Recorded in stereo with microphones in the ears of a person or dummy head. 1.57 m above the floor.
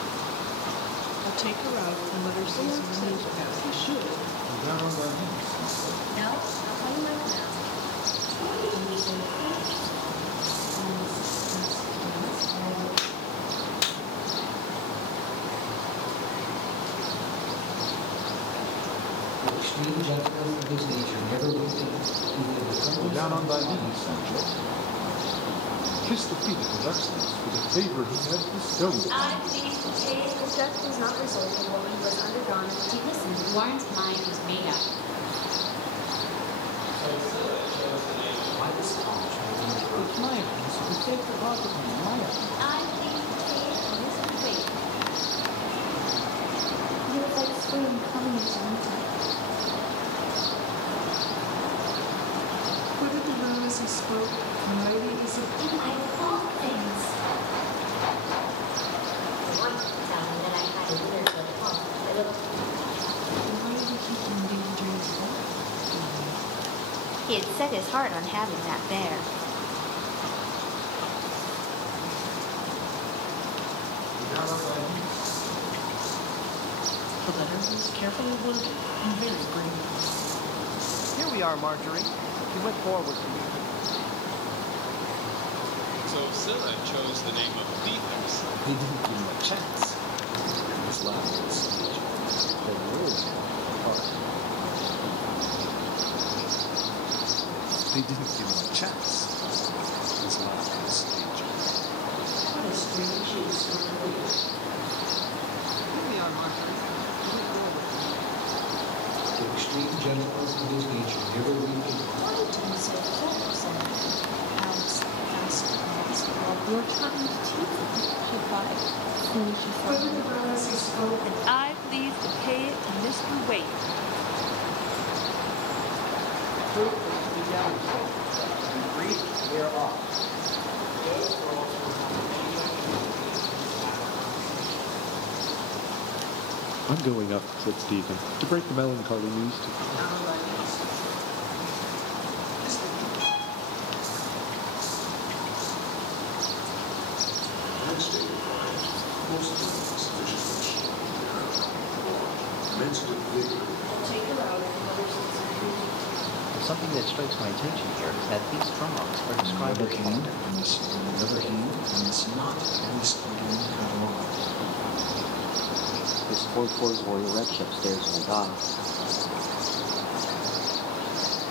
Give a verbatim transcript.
I'll take her out and let her see some music. You should. No? I'll you right now. Extreme gentleness of his nature, never waiting down on thy knees, Sancho. Kiss the feet of his excellence for the favor he has bestowed. I please to take. His death does not result in what he was undergone. Do you listen? Warren's mind was made up. Why this college? It's my offense. You take the God of me, my offense. I please to take and listen to faith. You look like spring coming into winter. What did the room as he spoke? My lady is a in I thought things. One tell me that I had a weird but pump. I look. Why did he keep him dangerous? He had set his heart on having that bear. The letter was carefully worded and very brave. Here we are, Marjorie. He went forward to meet her. So Sarah chose the name of Thetis. He didn't give him a chance. His last speech. The words apart. They didn't give him a chance. His last speech. What a strange story. Here we are, Marjorie. He went forward to meet her. The extreme gentleness of his nature never weakened. Why didn't you say focus on Alex asked your time to teach him, she thought, foolishly from and I please to pay it to Mister Waite. Proof is to be demonstrated. In brief, we are off. Those girls who have I'm going up, said Stephen, to break the melancholy news to you. Something that strikes my attention here is that these frogs are described as heed, and this never heed, and this not least again cut off. This four fours warrior red ship stares in the dock.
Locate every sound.
1.2 s a woman speaking: 70° left (ahead or behind), 1.5 m
2.5 s a woman speaking: 65° left (ahead or behind), 4 m
4.5 s a man speaking: 40° right (ahead or behind), 1.3 m
6.1 s a woman speaking: 50° left (ahead or behind), 3.5 m
8.3 s a woman speaking: 20° right (ahead or behind), 7 m
13.0 s a gunshot: 55° left (ahead or behind), 0.7 m
19.4 s a man speaking: 30° right (ahead or behind), 7 m
23.0 s a man speaking: 5° left (ahead or behind), 1.3 m
28.9 s a woman speaking: 10° right (ahead or behind), 8 m
30.4 s a woman speaking: 35° left (ahead or behind), 2 m
32.9 s a woman speaking: 50° left (ahead or behind), 2.5 m
36.9 s a man speaking: 40° right (ahead or behind), 8 m
38.5 s a man speaking: 40° left (ahead or behind), 6 m
40.0 s a man speaking: 25° left (ahead or behind), 1.3 m
42.4 s a woman speaking: 45° left (ahead or behind), 1.4 m
47.1 s a woman speaking: 15° right (ahead or behind), 1.9 m
52.8 s a woman speaking: 70° right (ahead or behind), 1.4 m
55.6 s a woman speaking: 10° right (ahead or behind), 9 m
59.5 s a woman speaking: 45° left (ahead or behind), 5 m
61.3 s a clap: 25° left (ahead or behind), 0.9 m
63.5 s a woman speaking: 75° right (ahead or behind), 1.5 m
67.3 s a woman speaking: 10° right (ahead or behind), 1.2 m
74.2 s a man speaking: 15° right (ahead or behind), 8.5 m
77.3 s a woman speaking: 80° left, 2.5 m
81.2 s a man speaking: 15° left (ahead or behind), 0.6 m
86.1 s a man speaking: 60° right (ahead or behind), 1.1 m
88.7 s a man speaking: 30° right (ahead or behind), 1.1 m
92.7 s a man speaking: 55° right (ahead or behind), 0.5 m
97.9 s a man speaking: 55° left (ahead or behind), 0.6 m
102.5 s a woman speaking: 20° right (ahead or behind), 3.5 m
105.9 s a man speaking: 70° right (ahead or behind), 0.9 m
109.4 s a man speaking: 55° right (ahead or behind), 4 m
112.1 s a woman speaking: 80° left, 2 m
116.7 s a woman speaking: 15° right (ahead or behind), 1.3 m
119.6 s a woman speaking: 20° right (ahead or behind), 9.5 m
121.2 s a woman speaking: 40° left (ahead or behind), 0.7 m
126.6 s a man speaking: centre (ahead or behind), 2.5 m
131.0 s a woman speaking: 30° left (ahead or behind), 6.5 m
136.9 s a man speaking: 40° left (ahead or behind), 0.6 m
139.8 s a man speaking: 70° left (ahead or behind), 4 m
143.2 s a violin: 25° left (ahead or behind), 5 m
147.8 s a man speaking: 50° left (ahead or behind), 4 m
153.9 s a woman speaking: 20° left (ahead or behind), 4.5 m
156.5 s a man speaking: 10° left (ahead or behind), 1.5 m
159.4 s a man speaking: 45° left (ahead or behind), 2.5 m
160.9 s a man speaking: 75° right (ahead or behind), 2.5 m
166.3 s a man speaking: 30° left (ahead or behind), 0.8 m